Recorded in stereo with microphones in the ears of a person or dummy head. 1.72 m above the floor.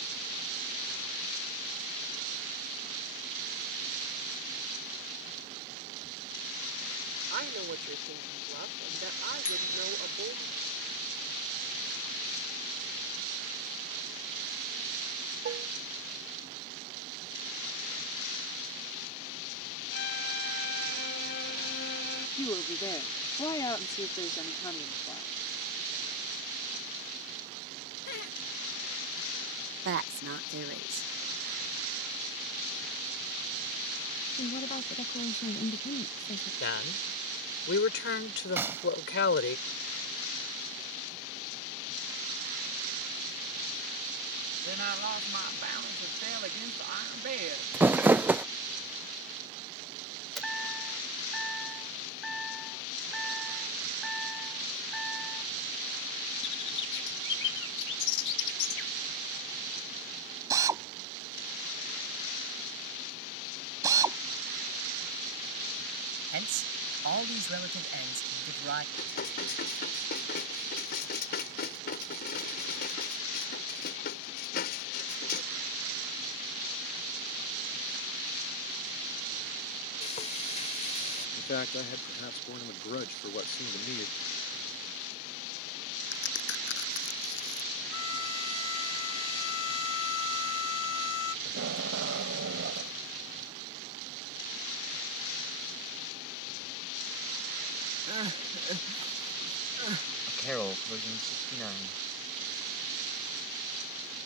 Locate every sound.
7.3 s a woman speaking: 60° right (ahead or behind)
9.4 s a bicycle bell: 45° left (ahead or behind)
15.4 s dishes clattering: 55° right (ahead or behind)
19.9 s a violin: 70° left (ahead or behind)
22.4 s a woman speaking: 25° left (ahead or behind)
28.1 s laughter: 70° left (ahead or behind)
29.9 s a woman speaking: 65° right (ahead or behind)
34.4 s a woman speaking: 40° left (ahead or behind)
36.6 s a man speaking: 75° left (ahead or behind)
38.6 s a gunshot: 10° right (ahead or behind)
44.6 s a woman speaking: 60° right (ahead or behind)
47.7 s crumpling: 10° right (ahead or behind)
50.4 s a chime: 5° left (ahead or behind)
56.4 s a bird: 80° left
60.5 s a drill: 15° right (ahead or behind)
66.3 s a man speaking: 75° right (ahead or behind)
69.0 s dishes clattering: 65° left (ahead or behind)
80.0 s frying: 40° left (ahead or behind)
81.4 s a man speaking: 55° left (ahead or behind)
86.1 s a crack: 70° left (ahead or behind)
87.9 s a violin: 80° left
91.5 s tape being pulled: 80° right
98.1 s crying: 35° right (ahead or behind)
100.3 s a man speaking: centre (ahead or behind)